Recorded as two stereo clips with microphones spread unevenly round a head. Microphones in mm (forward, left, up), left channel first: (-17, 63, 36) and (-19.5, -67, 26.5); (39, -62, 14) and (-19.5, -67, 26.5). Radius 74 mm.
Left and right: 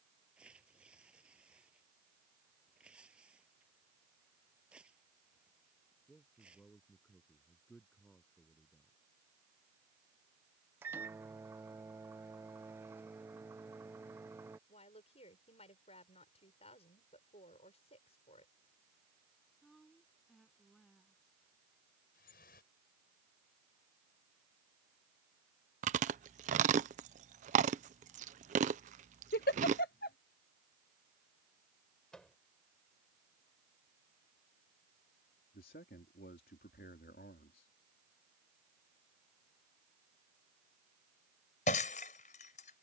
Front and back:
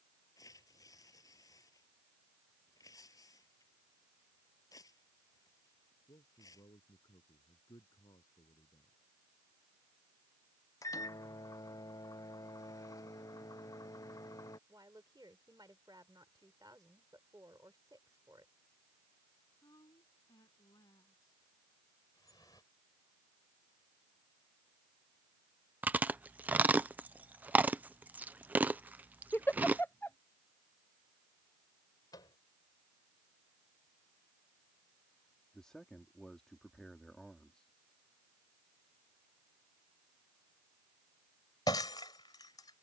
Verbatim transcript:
Folks as well as Mukoki have good cause for what he does. Why, look here, he might have grabbed not two thousand, but four or six for it. Home at last. The second was to prepare their arms.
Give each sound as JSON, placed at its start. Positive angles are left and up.
{"t": 0.4, "sound": "tearing paper", "azimuth_deg": -10}
{"t": 6.1, "sound": "a man speaking", "azimuth_deg": 5}
{"t": 10.8, "sound": "a microwave", "azimuth_deg": -15}
{"t": 14.7, "sound": "a woman speaking", "azimuth_deg": 130}
{"t": 19.6, "sound": "a woman speaking", "azimuth_deg": 0}
{"t": 22.1, "sound": "dripping", "azimuth_deg": 65}
{"t": 25.8, "sound": "chewing", "azimuth_deg": -120}
{"t": 29.3, "sound": "a giggle", "azimuth_deg": 80}
{"t": 32.1, "sound": "a microwave", "azimuth_deg": 5}
{"t": 35.5, "sound": "a man speaking", "azimuth_deg": 95}
{"t": 41.7, "sound": "breaking glass", "azimuth_deg": 50}